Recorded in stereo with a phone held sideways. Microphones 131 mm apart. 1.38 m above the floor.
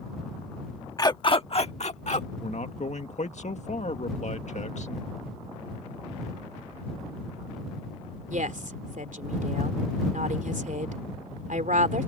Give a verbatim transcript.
We're not going quite so far, replied Jackson. Yes, said Jimmie Dale, nodding his head. I rather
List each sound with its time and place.
1.0 s a dog barking: 25° left (ahead or behind); by 2.3 s 60° left (ahead or behind)
2.4 s a man speaking: 60° left (ahead or behind)
8.3 s a woman speaking: 75° right (ahead or behind)